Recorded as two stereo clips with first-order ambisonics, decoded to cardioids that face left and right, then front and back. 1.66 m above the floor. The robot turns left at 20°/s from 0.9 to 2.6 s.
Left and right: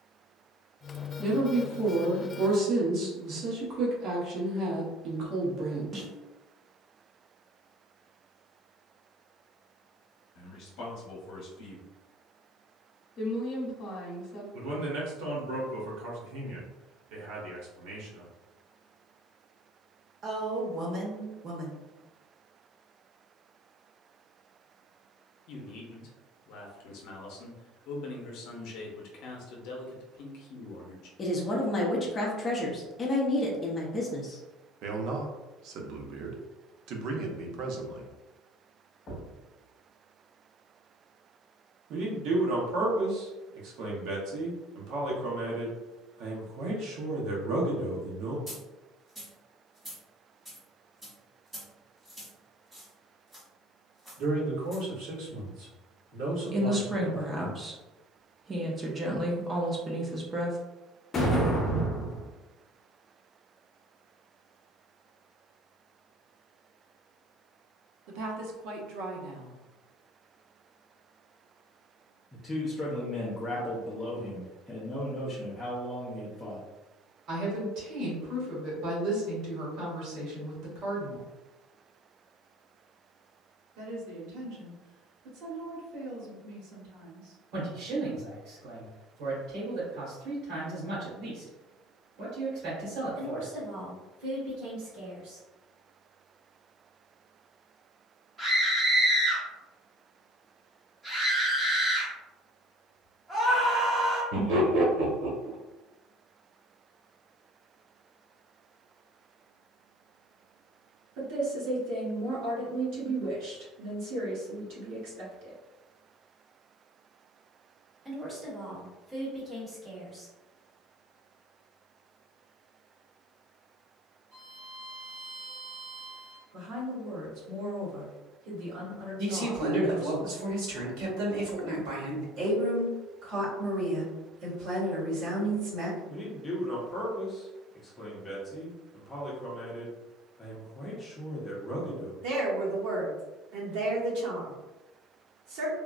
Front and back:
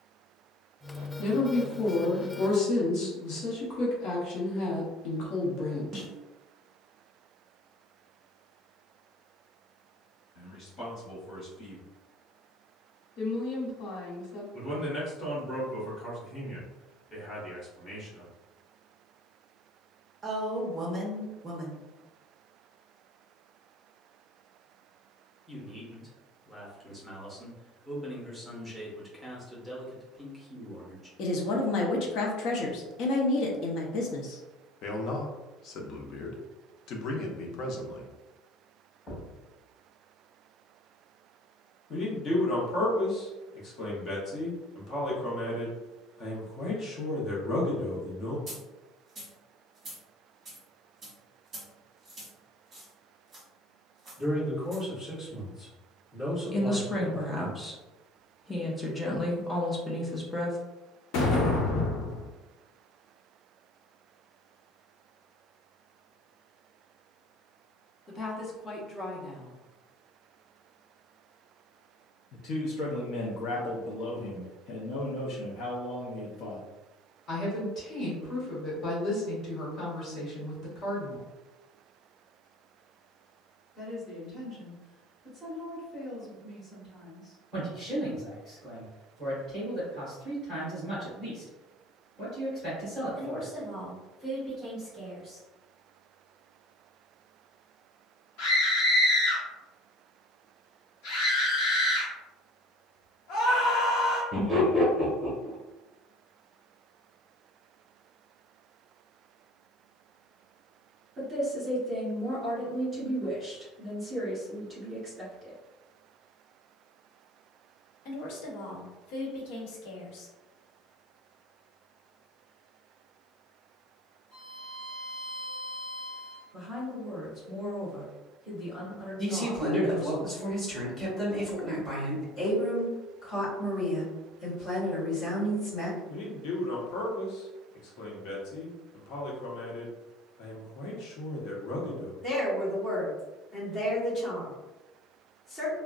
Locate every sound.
1.2 s a woman speaking: 10° right, 0.9 m; by 6.1 s 40° right, 0.9 m
5.9 s a snare drum: 145° right, 0.8 m
10.3 s a man speaking: 55° left, 0.9 m
13.2 s a woman speaking: 35° left, 1.0 m
14.5 s a man speaking: 70° right, 1.4 m
20.2 s a woman speaking: 115° right, 0.7 m
25.5 s a man speaking: 90° left, 0.7 m
31.2 s a woman speaking: 25° left, 0.6 m
34.8 s a man speaking: 50° right, 0.6 m
39.1 s a thud: 60° left, 1.0 m
41.9 s a man speaking: 60° right, 0.8 m
48.5 s a dropped coin: 150° right, 1.2 m
54.2 s a man speaking: 70° right, 1.8 m
56.5 s a woman speaking: 60° right, 0.5 m
61.1 s an explosion: 20° left, 0.9 m
68.1 s a woman speaking: 75° right, 0.7 m
72.3 s a man speaking: 5° left, 0.6 m
77.3 s a woman speaking: 55° right, 1.7 m
83.8 s a woman speaking: 75° right, 1.3 m
87.5 s a man speaking: 75° right, 1.5 m
93.2 s a woman speaking: 105° right, 1.3 m
98.4 s a scream: 15° right, 0.9 m
104.3 s laughter: 100° right, 1.1 m
111.2 s a woman speaking: 105° right, 1.7 m
118.0 s a woman speaking: 10° right, 1.0 m
124.3 s a violin: 60° right, 1.9 m
126.5 s a woman speaking: 80° right, 1.5 m
129.2 s a man speaking: 80° right, 1.8 m
132.4 s a woman speaking: 50° right, 1.6 m
136.1 s a man speaking: 15° left, 0.9 m
142.2 s a woman speaking: 70° right, 1.3 m